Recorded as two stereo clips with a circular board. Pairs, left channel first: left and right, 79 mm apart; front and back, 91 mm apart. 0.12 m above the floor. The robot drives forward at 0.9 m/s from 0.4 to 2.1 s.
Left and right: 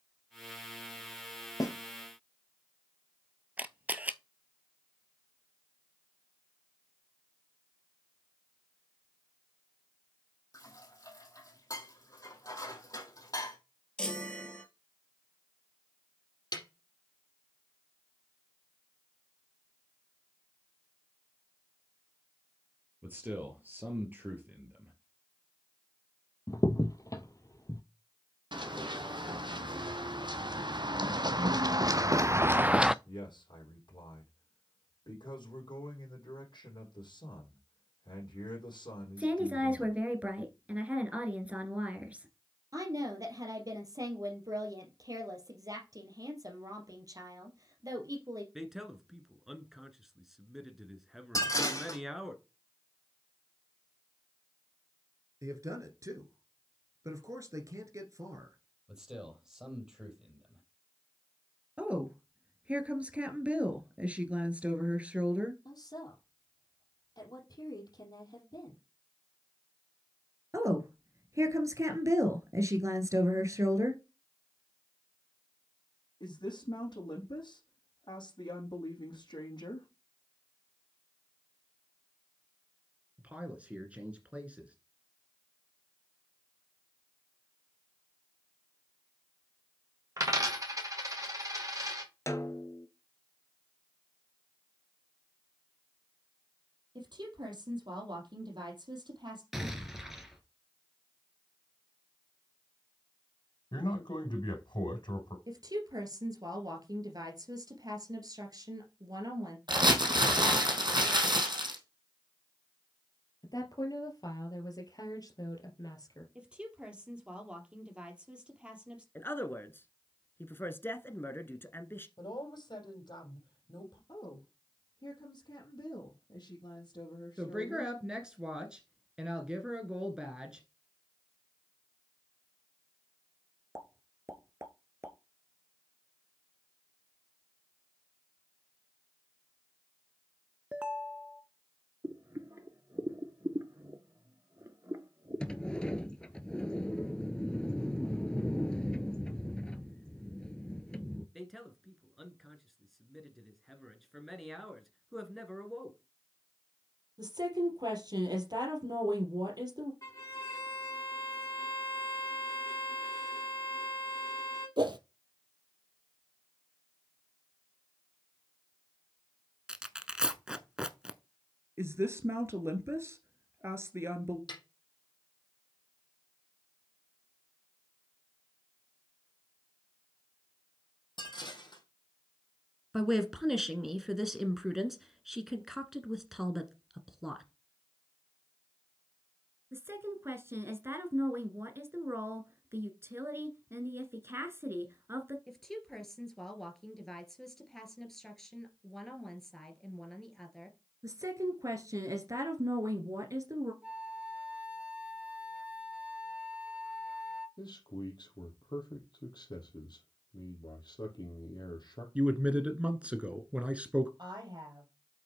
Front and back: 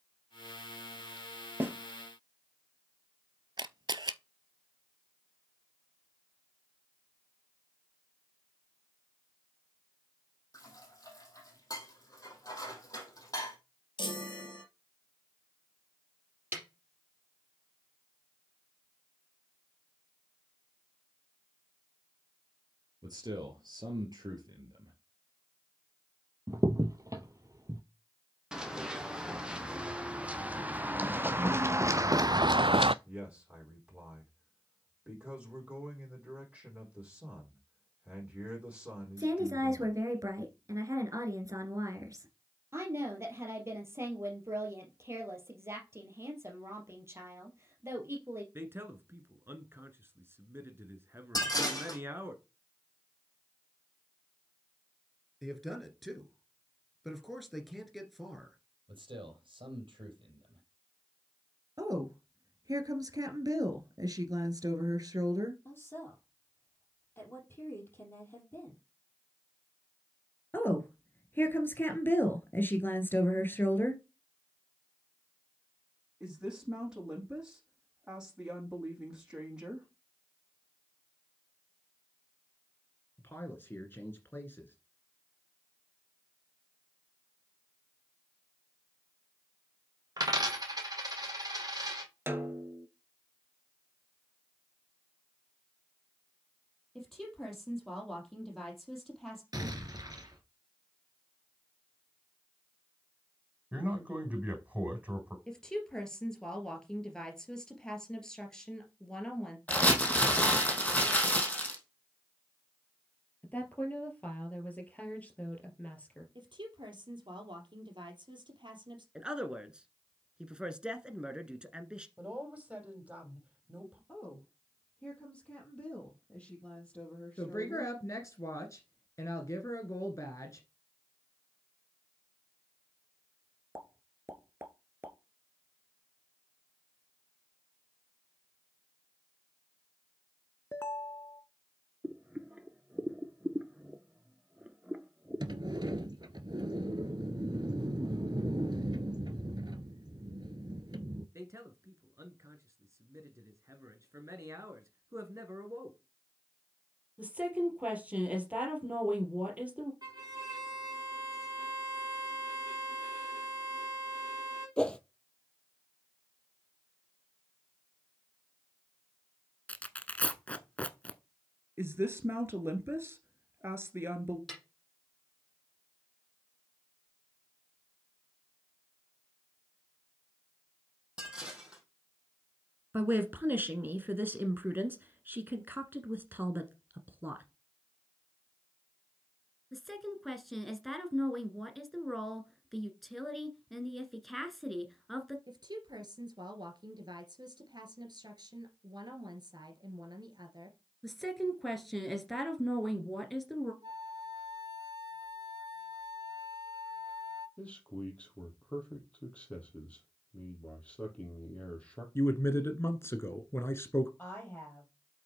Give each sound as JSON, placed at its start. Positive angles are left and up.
{"t": 1.6, "sound": "a snare drum", "azimuth_deg": 120, "distance_m": 1.8}
{"t": 3.6, "sound": "a camera shutter", "azimuth_deg": -155, "distance_m": 0.6}
{"t": 10.5, "sound": "dishes clattering", "azimuth_deg": 50, "distance_m": 3.5}
{"t": 14.0, "sound": "a chime", "azimuth_deg": 15, "distance_m": 1.5}
{"t": 16.5, "sound": "a snare drum", "azimuth_deg": 115, "distance_m": 4.0}
{"t": 23.0, "sound": "a man speaking", "azimuth_deg": -150, "distance_m": 2.0}
{"t": 26.5, "sound": "a crack", "azimuth_deg": 130, "distance_m": 0.9}
{"t": 28.5, "sound": "running footsteps", "azimuth_deg": -100, "distance_m": 2.5}
{"t": 33.0, "sound": "a man speaking", "azimuth_deg": 105, "distance_m": 4.5}
{"t": 39.2, "sound": "a woman speaking", "azimuth_deg": -155, "distance_m": 1.9}
{"t": 42.7, "sound": "a woman speaking", "azimuth_deg": -120, "distance_m": 3.0}
{"t": 48.5, "sound": "a man speaking", "azimuth_deg": -170, "distance_m": 1.6}
{"t": 51.4, "sound": "dishes clattering", "azimuth_deg": 45, "distance_m": 3.5}
{"t": 55.4, "sound": "a man speaking", "azimuth_deg": -90, "distance_m": 2.0}
{"t": 58.9, "sound": "a man speaking", "azimuth_deg": -170, "distance_m": 3.5}
{"t": 61.8, "sound": "a woman speaking", "azimuth_deg": -155, "distance_m": 1.6}
{"t": 65.7, "sound": "a woman speaking", "azimuth_deg": 65, "distance_m": 4.0}
{"t": 70.5, "sound": "a woman speaking", "azimuth_deg": -60, "distance_m": 1.7}
{"t": 76.2, "sound": "a woman speaking", "azimuth_deg": 100, "distance_m": 4.5}
{"t": 83.2, "sound": "a man speaking", "azimuth_deg": -35, "distance_m": 1.9}
{"t": 90.2, "sound": "a dropped coin", "azimuth_deg": -135, "distance_m": 3.0}
{"t": 92.3, "sound": "a snare drum", "azimuth_deg": 125, "distance_m": 0.8}
{"t": 97.0, "sound": "a woman speaking", "azimuth_deg": -90, "distance_m": 3.5}
{"t": 99.5, "sound": "an explosion", "azimuth_deg": -170, "distance_m": 2.0}
{"t": 103.7, "sound": "a man speaking", "azimuth_deg": 105, "distance_m": 5.0}
{"t": 105.5, "sound": "a woman speaking", "azimuth_deg": -80, "distance_m": 2.5}
{"t": 109.7, "sound": "crumpling", "azimuth_deg": -75, "distance_m": 3.5}
{"t": 113.4, "sound": "a woman speaking", "azimuth_deg": 70, "distance_m": 2.5}
{"t": 116.3, "sound": "a woman speaking", "azimuth_deg": -165, "distance_m": 3.5}
{"t": 119.2, "sound": "a man speaking", "azimuth_deg": 110, "distance_m": 1.2}
{"t": 122.2, "sound": "a woman speaking", "azimuth_deg": 105, "distance_m": 5.0}
{"t": 124.1, "sound": "a woman speaking", "azimuth_deg": 75, "distance_m": 4.0}
{"t": 127.4, "sound": "a woman speaking", "azimuth_deg": -15, "distance_m": 1.6}
{"t": 133.8, "sound": "a pop", "azimuth_deg": -125, "distance_m": 1.3}
{"t": 140.7, "sound": "a ringtone", "azimuth_deg": -25, "distance_m": 0.5}
{"t": 142.0, "sound": "boiling", "azimuth_deg": -110, "distance_m": 0.5}
{"t": 145.4, "sound": "a sliding door", "azimuth_deg": 165, "distance_m": 0.7}
{"t": 151.3, "sound": "a man speaking", "azimuth_deg": 180, "distance_m": 1.8}
{"t": 157.2, "sound": "a woman speaking", "azimuth_deg": -110, "distance_m": 3.5}
{"t": 160.0, "sound": "a violin", "azimuth_deg": 135, "distance_m": 3.0}
{"t": 164.8, "sound": "a whoosh", "azimuth_deg": -80, "distance_m": 0.8}
{"t": 169.7, "sound": "tearing paper", "azimuth_deg": -35, "distance_m": 0.8}
{"t": 171.8, "sound": "a woman speaking", "azimuth_deg": -130, "distance_m": 1.5}
{"t": 174.5, "sound": "a snare drum", "azimuth_deg": 90, "distance_m": 4.5}
{"t": 181.2, "sound": "dishes clattering", "azimuth_deg": 100, "distance_m": 3.5}
{"t": 182.9, "sound": "a woman speaking", "azimuth_deg": -170, "distance_m": 1.3}
{"t": 189.7, "sound": "a woman speaking", "azimuth_deg": -90, "distance_m": 1.5}
{"t": 195.5, "sound": "a woman speaking", "azimuth_deg": 175, "distance_m": 2.5}
{"t": 201.0, "sound": "a woman speaking", "azimuth_deg": -90, "distance_m": 1.8}
{"t": 203.8, "sound": "a flute", "azimuth_deg": -160, "distance_m": 0.7}
{"t": 207.6, "sound": "a man speaking", "azimuth_deg": 75, "distance_m": 3.5}
{"t": 212.2, "sound": "a man speaking", "azimuth_deg": -30, "distance_m": 1.2}
{"t": 214.2, "sound": "a woman speaking", "azimuth_deg": -70, "distance_m": 3.0}